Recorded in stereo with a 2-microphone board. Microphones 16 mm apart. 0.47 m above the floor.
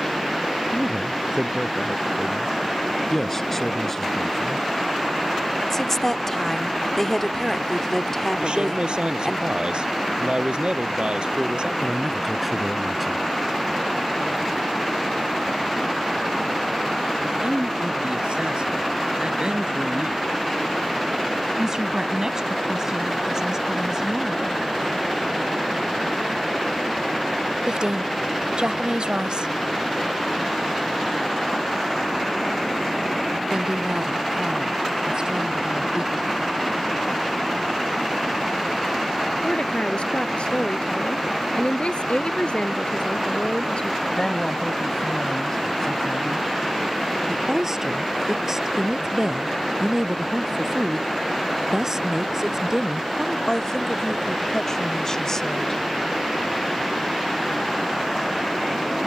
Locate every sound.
0.7 s a woman speaking: 40° right (ahead or behind)
3.1 s a man speaking: 20° left (ahead or behind)
5.7 s a woman speaking: 20° left (ahead or behind)
8.4 s a man speaking: 65° right (ahead or behind)
11.8 s a man speaking: 5° right (ahead or behind)
17.2 s a man speaking: 75° right (ahead or behind)
21.6 s a woman speaking: 35° right (ahead or behind)
27.7 s a woman speaking: 60° right (ahead or behind)
33.5 s a woman speaking: 50° right (ahead or behind)
39.4 s a woman speaking: 80° left
44.1 s a woman speaking: 30° left (ahead or behind)
47.3 s a woman speaking: 25° right (ahead or behind)
53.5 s a woman speaking: 30° left (ahead or behind)